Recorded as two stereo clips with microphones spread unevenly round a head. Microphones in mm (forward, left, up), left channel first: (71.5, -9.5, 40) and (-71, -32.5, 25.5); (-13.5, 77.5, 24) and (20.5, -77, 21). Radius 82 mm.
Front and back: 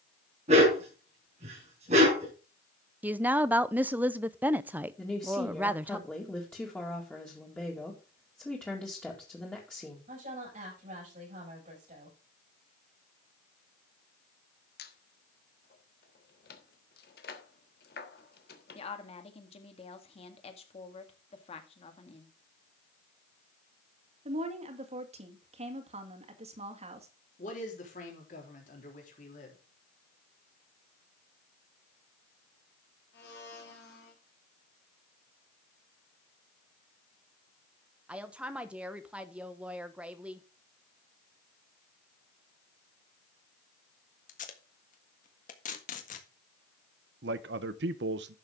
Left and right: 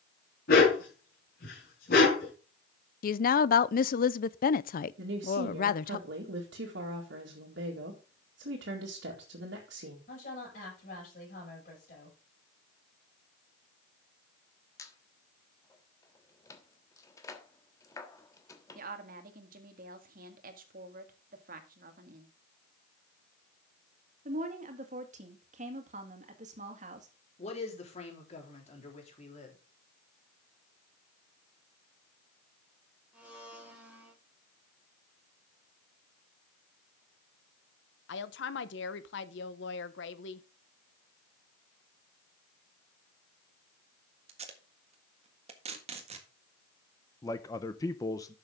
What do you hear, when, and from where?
0.5 s a dog barking: 135° left, 5 m
3.0 s a woman speaking: 115° left, 0.5 m
5.0 s a woman speaking: 70° right, 2 m
10.1 s a woman speaking: 145° left, 6.5 m
14.8 s a squeak: 35° left, 1.3 m
18.8 s a woman speaking: 40° right, 1.9 m
24.2 s a woman speaking: 125° right, 1.9 m
27.4 s a man speaking: 50° left, 4 m
33.1 s a blender: 5° left, 4.5 m
38.1 s a woman speaking: 110° left, 0.9 m
44.3 s tape being pulled: 25° right, 1.6 m
47.2 s a man speaking: 175° left, 0.6 m